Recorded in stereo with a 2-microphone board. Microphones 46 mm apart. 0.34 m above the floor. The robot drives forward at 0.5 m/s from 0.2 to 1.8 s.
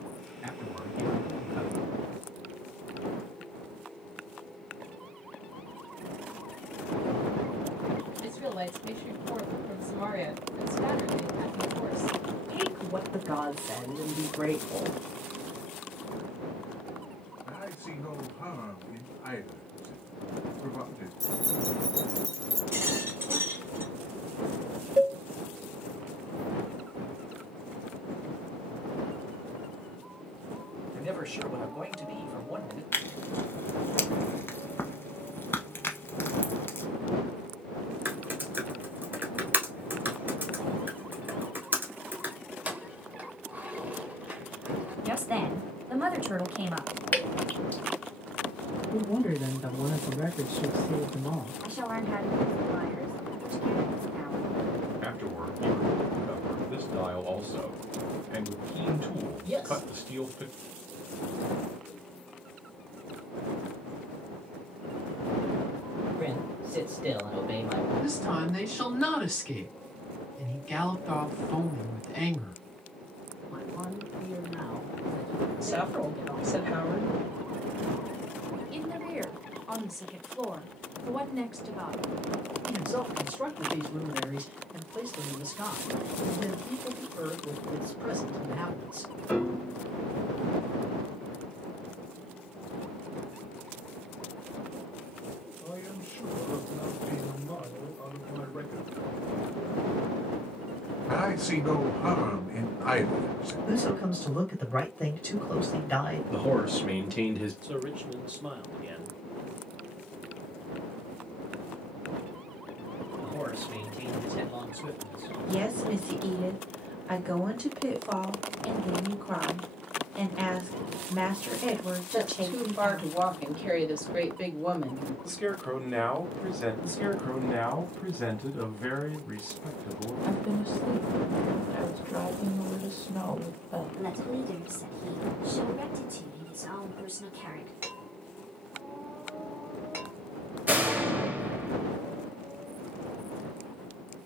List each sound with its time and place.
0.4 s a man speaking: 30° right (ahead or behind), 2.5 m; by 1.7 s 40° right (ahead or behind), 2.0 m
8.1 s a woman speaking: 60° right (ahead or behind), 1.9 m
12.5 s a woman speaking: 40° right (ahead or behind), 1.4 m
17.4 s a man speaking: 50° left (ahead or behind), 1.5 m
21.2 s keys jangling: centre (ahead or behind), 0.8 m
22.7 s a rattle: 65° right (ahead or behind), 1.6 m
25.0 s a cowbell: 15° right (ahead or behind), 0.6 m
30.9 s a man speaking: centre (ahead or behind), 1.2 m
32.9 s tearing paper: 60° left (ahead or behind), 0.6 m
38.0 s typing on a keyboard: 45° right (ahead or behind), 1.0 m
42.5 s keys jangling: 35° right (ahead or behind), 0.6 m
45.0 s a woman speaking: 35° right (ahead or behind), 1.3 m
47.1 s dripping: 40° left (ahead or behind), 1.3 m
48.9 s a man speaking: 35° left (ahead or behind), 1.6 m
51.6 s a woman speaking: 30° right (ahead or behind), 1.3 m
55.0 s a man speaking: 40° right (ahead or behind), 1.3 m
59.4 s a man speaking: 20° right (ahead or behind), 1.0 m
66.2 s a man speaking: 35° right (ahead or behind), 1.7 m
68.0 s a woman speaking: 15° left (ahead or behind), 1.9 m
73.5 s a man speaking: centre (ahead or behind), 1.1 m
75.6 s a woman speaking: 5° right (ahead or behind), 1.6 m
78.7 s a woman speaking: 5° right (ahead or behind), 0.9 m
82.7 s a man speaking: 30° right (ahead or behind), 1.3 m
89.3 s a piano: 25° left (ahead or behind), 1.2 m
95.6 s a man speaking: 35° left (ahead or behind), 1.0 m
101.1 s a man speaking: 5° left (ahead or behind), 1.0 m
103.7 s a man speaking: 30° left (ahead or behind), 1.7 m
106.3 s a man speaking: 10° left (ahead or behind), 0.9 m
107.6 s a man speaking: 25° right (ahead or behind), 0.9 m
113.2 s a man speaking: 45° left (ahead or behind), 1.9 m
115.4 s a woman speaking: 25° right (ahead or behind), 1.1 m
122.1 s a woman speaking: 25° right (ahead or behind), 1.3 m
125.2 s a man speaking: 5° right (ahead or behind), 1.1 m
126.8 s a man speaking: 45° left (ahead or behind), 2.0 m
130.2 s a woman speaking: 40° left (ahead or behind), 1.1 m
133.9 s a woman speaking: 50° right (ahead or behind), 2 m
137.8 s dishes clattering: 55° right (ahead or behind), 1.7 m
140.7 s a door slam: 40° right (ahead or behind), 0.9 m